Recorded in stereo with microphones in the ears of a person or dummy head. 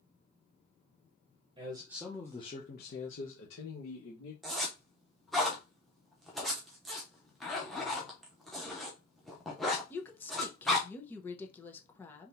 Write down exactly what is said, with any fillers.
As some of the circumstances attending the ignition... You can speak, can you, you ridiculous crab?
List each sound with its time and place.
1.6 s a man speaking: 30° right (ahead or behind), 0.8 m; by 4.3 s 75° left (ahead or behind), 1.6 m
4.4 s a zipper: 5° right (ahead or behind), 0.7 m
9.9 s a woman speaking: 20° left (ahead or behind), 0.8 m